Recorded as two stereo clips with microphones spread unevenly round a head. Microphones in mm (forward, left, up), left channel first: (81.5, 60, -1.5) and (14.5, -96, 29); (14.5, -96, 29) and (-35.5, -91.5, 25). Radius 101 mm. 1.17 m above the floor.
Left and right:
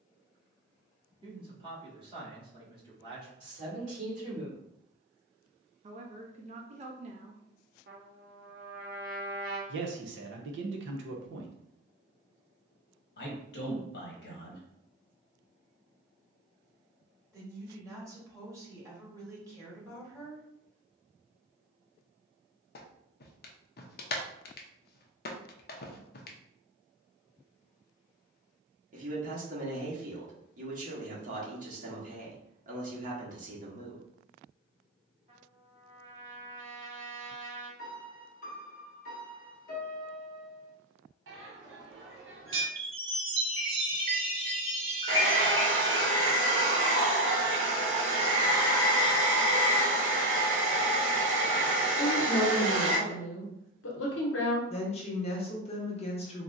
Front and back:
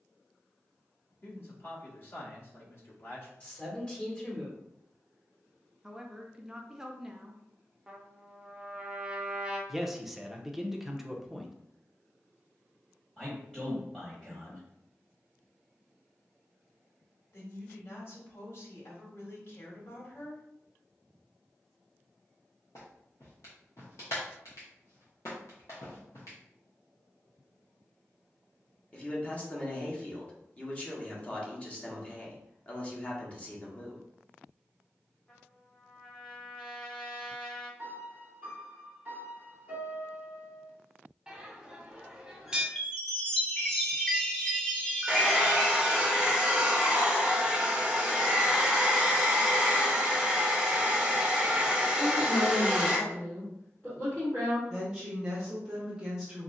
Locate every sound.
1.2 s a man speaking: 50° right, 1.6 m
3.4 s a man speaking: 65° right, 1.7 m
5.8 s a woman speaking: 125° right, 0.5 m
7.9 s a trumpet: 110° right, 0.7 m
9.7 s a man speaking: 100° right, 0.8 m
13.2 s a man speaking: 75° left, 1.1 m
17.3 s a woman speaking: 40° right, 1.8 m
22.8 s a clap: 35° left, 0.5 m
28.9 s a man speaking: 70° right, 1.2 m
35.3 s a trumpet: 75° right, 1.3 m
37.8 s a piano: 100° left, 0.8 m
41.3 s a bell: 115° right, 1.1 m
42.8 s a chime: 80° right, 1.6 m
45.1 s a hair dryer: 110° right, 0.9 m
52.0 s a woman speaking: 70° left, 0.8 m
54.7 s a woman speaking: 100° left, 0.7 m